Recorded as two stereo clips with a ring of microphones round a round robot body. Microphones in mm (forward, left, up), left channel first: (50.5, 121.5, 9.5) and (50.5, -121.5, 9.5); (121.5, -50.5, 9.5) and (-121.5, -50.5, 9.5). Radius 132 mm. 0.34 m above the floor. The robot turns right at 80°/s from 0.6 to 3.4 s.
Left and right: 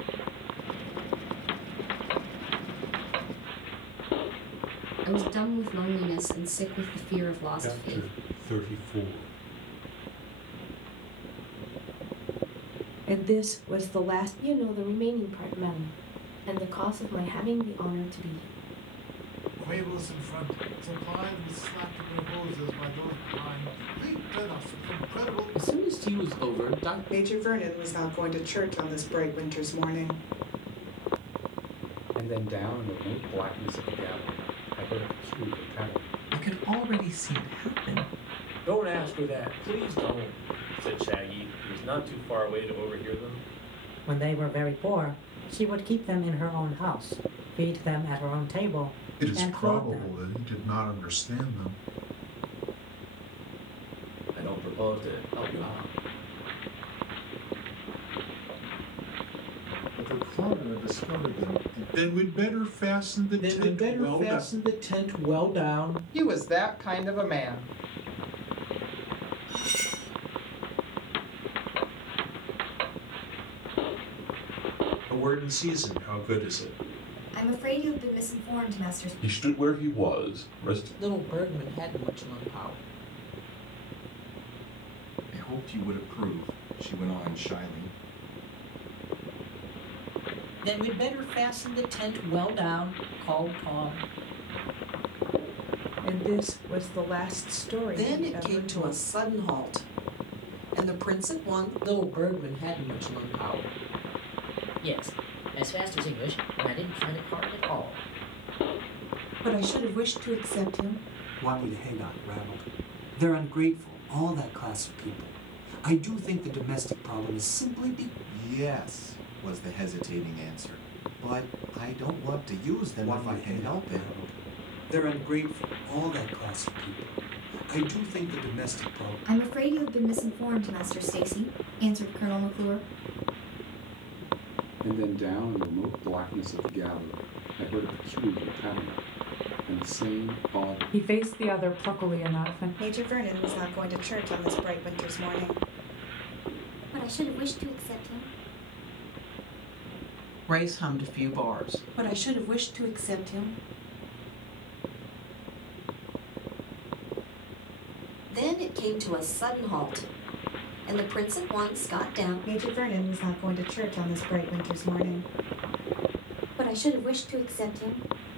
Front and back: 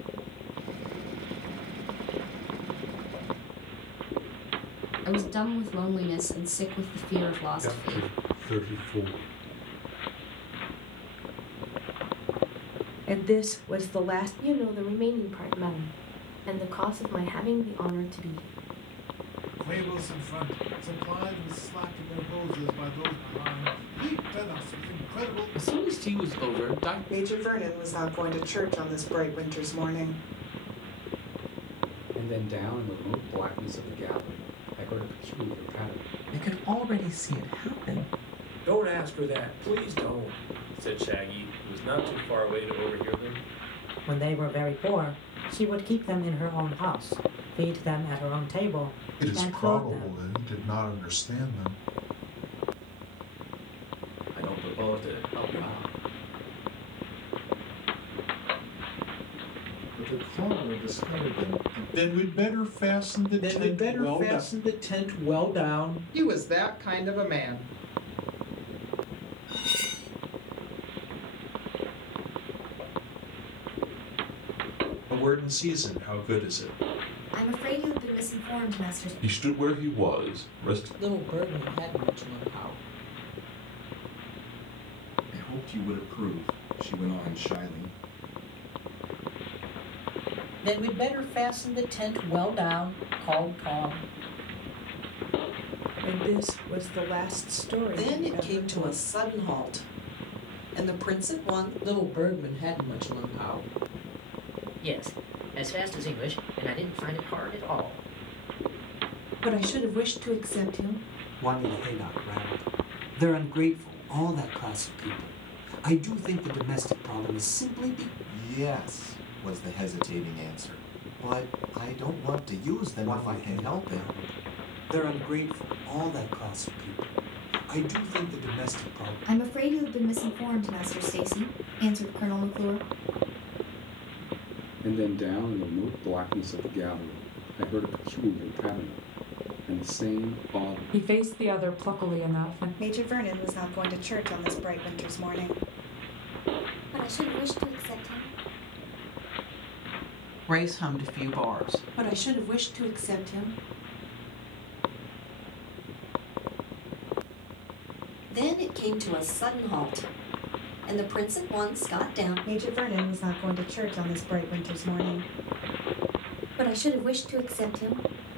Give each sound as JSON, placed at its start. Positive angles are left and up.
{"t": 5.0, "sound": "a woman speaking", "azimuth_deg": -65, "distance_m": 2.5}
{"t": 7.6, "sound": "a man speaking", "azimuth_deg": -45, "distance_m": 2.5}
{"t": 13.1, "sound": "a woman speaking", "azimuth_deg": -80, "distance_m": 0.9}
{"t": 14.4, "sound": "a woman speaking", "azimuth_deg": -100, "distance_m": 1.1}
{"t": 19.5, "sound": "a man speaking", "azimuth_deg": -50, "distance_m": 2.5}
{"t": 25.6, "sound": "a man speaking", "azimuth_deg": -80, "distance_m": 0.9}
{"t": 27.1, "sound": "a woman speaking", "azimuth_deg": 70, "distance_m": 1.3}
{"t": 32.2, "sound": "a man speaking", "azimuth_deg": 15, "distance_m": 1.6}
{"t": 36.3, "sound": "a woman speaking", "azimuth_deg": -50, "distance_m": 3.5}
{"t": 38.7, "sound": "a man speaking", "azimuth_deg": -175, "distance_m": 1.1}
{"t": 44.1, "sound": "a man speaking", "azimuth_deg": -45, "distance_m": 1.2}
{"t": 49.2, "sound": "a man speaking", "azimuth_deg": -75, "distance_m": 2.5}
{"t": 54.3, "sound": "a man speaking", "azimuth_deg": -50, "distance_m": 1.5}
{"t": 60.0, "sound": "a man speaking", "azimuth_deg": -65, "distance_m": 3.0}
{"t": 61.9, "sound": "a man speaking", "azimuth_deg": -65, "distance_m": 1.7}
{"t": 63.4, "sound": "a man speaking", "azimuth_deg": -65, "distance_m": 1.4}
{"t": 66.1, "sound": "a woman speaking", "azimuth_deg": 180, "distance_m": 1.0}
{"t": 69.5, "sound": "cutlery clinking", "azimuth_deg": -70, "distance_m": 2.5}
{"t": 75.1, "sound": "a man speaking", "azimuth_deg": -45, "distance_m": 2.0}
{"t": 77.3, "sound": "a woman speaking", "azimuth_deg": 45, "distance_m": 1.5}
{"t": 79.2, "sound": "a man speaking", "azimuth_deg": 160, "distance_m": 1.4}
{"t": 81.0, "sound": "a woman speaking", "azimuth_deg": -175, "distance_m": 0.9}
{"t": 85.3, "sound": "a man speaking", "azimuth_deg": -5, "distance_m": 1.5}
{"t": 90.6, "sound": "a man speaking", "azimuth_deg": -85, "distance_m": 2.0}
{"t": 96.0, "sound": "a woman speaking", "azimuth_deg": -175, "distance_m": 0.9}
{"t": 97.9, "sound": "a woman speaking", "azimuth_deg": -40, "distance_m": 1.9}
{"t": 101.8, "sound": "a woman speaking", "azimuth_deg": -45, "distance_m": 2.0}
{"t": 104.8, "sound": "a man speaking", "azimuth_deg": 80, "distance_m": 1.0}
{"t": 109.4, "sound": "a woman speaking", "azimuth_deg": -75, "distance_m": 3.5}
{"t": 111.4, "sound": "a man speaking", "azimuth_deg": -75, "distance_m": 3.0}
{"t": 118.3, "sound": "a man speaking", "azimuth_deg": -65, "distance_m": 2.5}
{"t": 123.0, "sound": "a man speaking", "azimuth_deg": 70, "distance_m": 1.2}
{"t": 129.2, "sound": "a woman speaking", "azimuth_deg": -65, "distance_m": 1.8}
{"t": 134.8, "sound": "a man speaking", "azimuth_deg": -80, "distance_m": 3.5}
{"t": 140.9, "sound": "a woman speaking", "azimuth_deg": 160, "distance_m": 0.9}
{"t": 142.8, "sound": "a woman speaking", "azimuth_deg": -45, "distance_m": 1.3}
{"t": 146.9, "sound": "a woman speaking", "azimuth_deg": -75, "distance_m": 2.5}
{"t": 150.5, "sound": "a woman speaking", "azimuth_deg": -95, "distance_m": 1.9}
{"t": 152.0, "sound": "a woman speaking", "azimuth_deg": -45, "distance_m": 2.5}
{"t": 158.3, "sound": "a woman speaking", "azimuth_deg": -45, "distance_m": 2.5}
{"t": 162.4, "sound": "a woman speaking", "azimuth_deg": 120, "distance_m": 1.4}
{"t": 166.6, "sound": "a woman speaking", "azimuth_deg": 155, "distance_m": 1.6}